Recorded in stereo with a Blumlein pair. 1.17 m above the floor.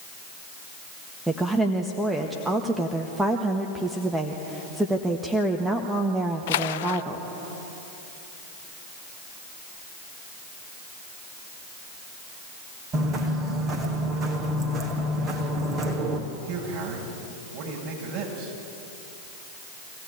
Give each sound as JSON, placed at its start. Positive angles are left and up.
{"t": 1.3, "sound": "a woman speaking", "azimuth_deg": -5, "distance_m": 1.5}
{"t": 6.5, "sound": "a splash", "azimuth_deg": 55, "distance_m": 0.6}
{"t": 12.9, "sound": "footsteps", "azimuth_deg": -25, "distance_m": 4.0}
{"t": 16.3, "sound": "a man speaking", "azimuth_deg": -40, "distance_m": 8.0}